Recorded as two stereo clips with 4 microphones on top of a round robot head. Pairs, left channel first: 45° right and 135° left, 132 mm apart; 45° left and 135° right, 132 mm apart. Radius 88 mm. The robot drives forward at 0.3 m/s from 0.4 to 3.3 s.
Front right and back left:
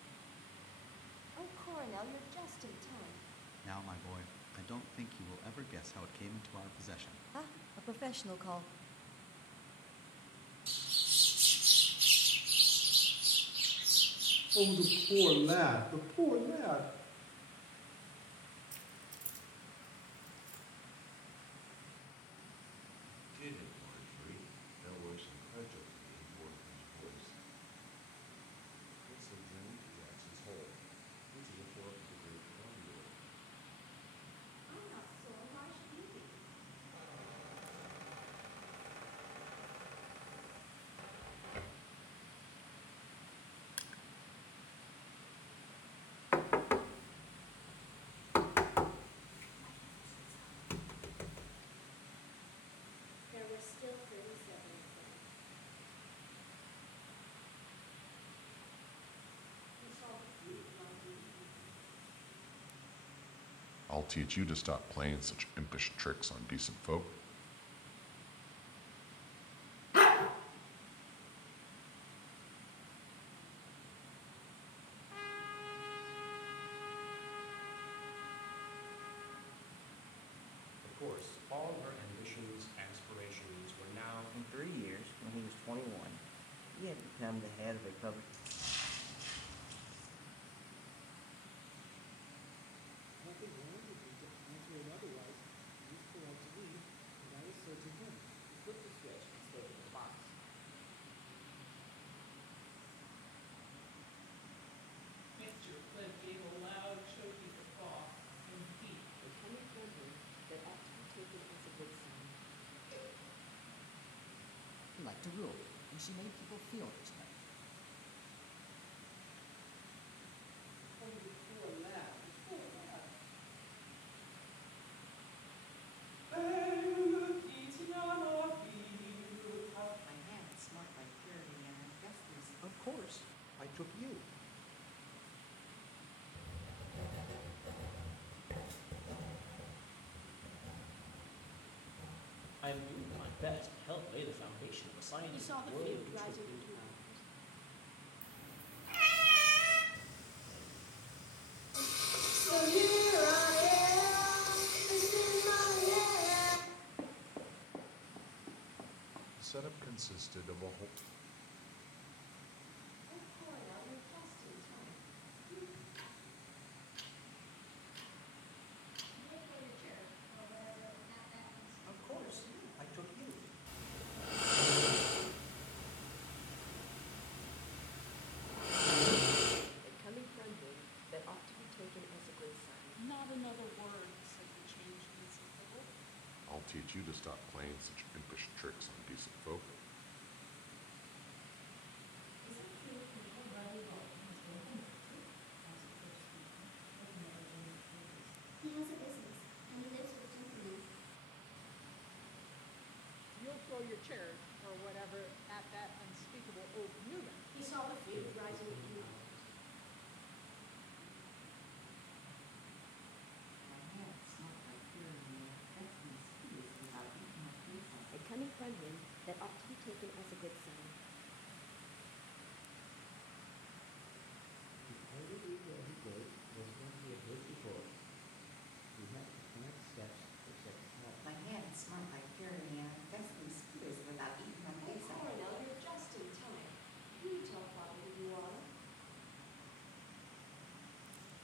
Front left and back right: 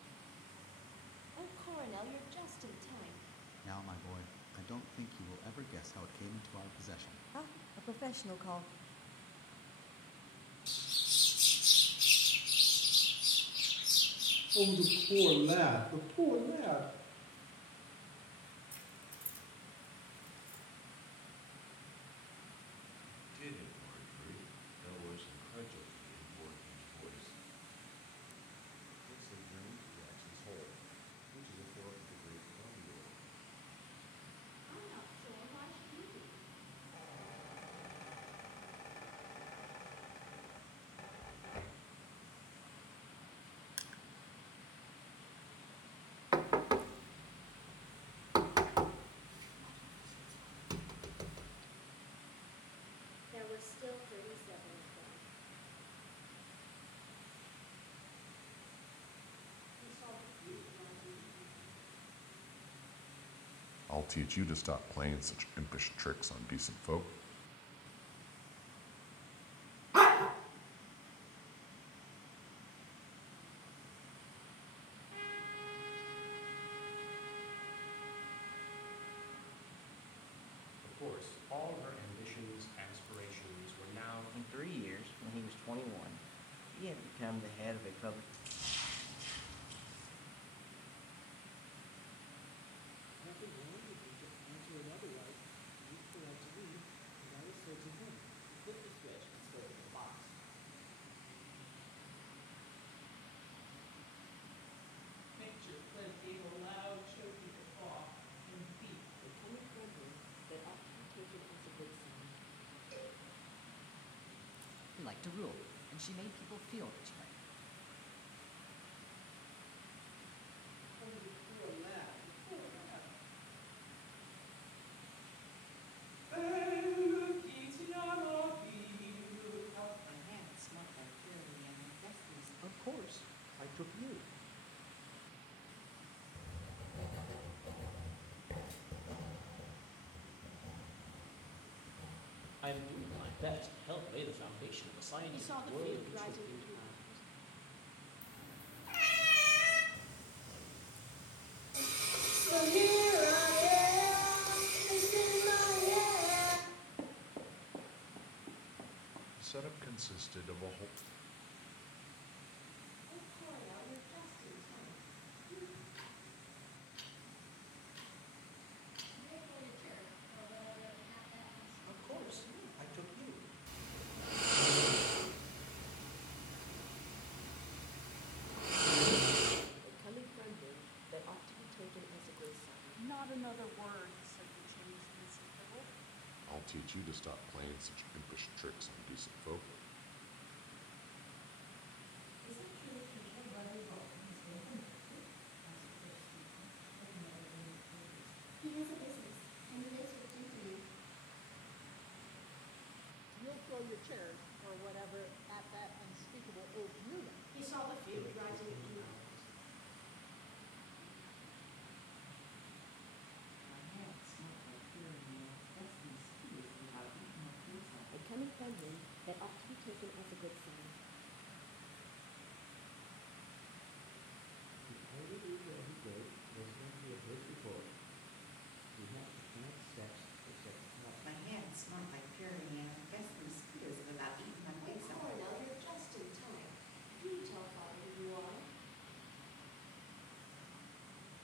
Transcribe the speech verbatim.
Oh, Coronel, you're just in time. Now, my boy, I don't think you will ever guess how it came into our possession. Ah, a professional call. Oh, the poor lad, the poor lad. Still thirty-seven of them. I'll teach you to stop playing such impish tricks on decent folk. Of course, all her ambitions, aspirations were now... In three years, when he was twenty-one, he had become the head of a public... Nothing wrong with you to answer another right. You correct to me, and I will say to him. Flip the switch and slip in the box. Picture that gave a loud choking guffaw and heat. They come in from him that ought to be taken as a good sign. He liked to rule, and she made people feel this way. Oh, the poor lad, the poor lad. Of course, I took you. I'm doing my best to help lay the foundation of a science. You saw the field rising into our So here I am, it's in my hand. The setup consisted of a whole... Another word, said the change inseparable. I'll teach you to stop playing such impish tricks on decent folk. Is it true that you already got his woman too? He has a business, and he lives with gentlemen. You'll throw your chair, or whatever, at that unspeakable old Newman. He saw the field rising into the coming from him that ought to be taken as a good sign. The only reason that he wrote was simply a his report. We have to plant steps to set the small. My hands smell like Jeremy and Destiny Spears without eating my face off. Coronel, you're just in time. Can you tell Father who you are?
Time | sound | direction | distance
1.4 | a woman speaking | 160° right | 0.7 m
3.6 | a man speaking | 35° left | 0.6 m
7.3 | a woman speaking | 50° left | 0.5 m
10.7 | a bird | 95° left | 1.3 m
14.6 | a man speaking | 160° right | 1.5 m
18.7 | keys jangling | 150° left | 0.9 m
23.1 | a man speaking | 130° left | 2.0 m
29.1 | a man speaking | 170° left | 1.0 m
34.7 | a woman speaking | 155° left | 2.5 m
36.9 | a squeak | 110° left | 0.6 m
43.8 | crushing | 100° right | 0.7 m
46.3 | knocking | 105° right | 0.6 m
53.3 | a woman speaking | 70° right | 2.0 m
59.8 | a woman speaking | 160° left | 2.5 m
63.9 | a man speaking | 30° left | 0.5 m
69.9 | a dog barking | 70° right | 1.4 m
75.1 | a trumpet | 135° right | 1.5 m
80.8 | a man speaking | 125° left | 1.8 m
84.3 | a man speaking | 115° left | 0.7 m
88.3 | a splash | 175° left | 4 m
93.2 | a man speaking | 95° left | 2 m
98.5 | a man speaking | 135° right | 1.3 m
105.4 | a woman speaking | 110° left | 5.5 m
109.2 | a woman speaking | 90° left | 1.7 m
112.9 | a cowbell | 145° right | 1.7 m
115.0 | a man speaking | 35° right | 0.7 m
121.0 | a man speaking | straight behind | 3.5 m
126.3 | dripping | straight behind | 3 m
130.0 | a woman speaking | 130° right | 1.9 m
132.6 | a man speaking | 130° right | 0.6 m
136.3 | writing | 100° left | 2.5 m
142.6 | a man speaking | 110° right | 1.6 m
145.3 | a woman speaking | 175° left | 1.0 m
148.2 | a cat meowing | 115° left | 1.3 m
149.9 | singing | 110° right | 2.5 m
156.7 | knocking | 160° right | 1.4 m
159.4 | a man speaking | 150° left | 0.7 m
161.0 | a crack | 120° left | 5.5 m
163.1 | a woman speaking | 125° left | 4.5 m
165.7 | ticking | 145° left | 2 m
169.1 | a woman speaking | 110° left | 5.5 m
171.9 | a man speaking | 110° right | 1.8 m
173.7 | snoring | 120° right | 1.9 m
179.8 | a woman speaking | 120° right | 1.0 m
183.0 | a woman speaking | 70° right | 0.9 m
186.5 | a man speaking | 155° right | 0.6 m
192.4 | a woman speaking | 120° left | 5 m
198.6 | a woman speaking | 110° left | 5.5 m
203.3 | a woman speaking | 130° right | 0.6 m
207.5 | a woman speaking | 175° left | 3 m
213.7 | a woman speaking | 105° left | 1.6 m
218.1 | a woman speaking | 135° right | 0.6 m
224.9 | a man speaking | 105° right | 1.1 m
231.2 | a woman speaking | 150° right | 3 m
234.8 | a woman speaking | 175° left | 2.5 m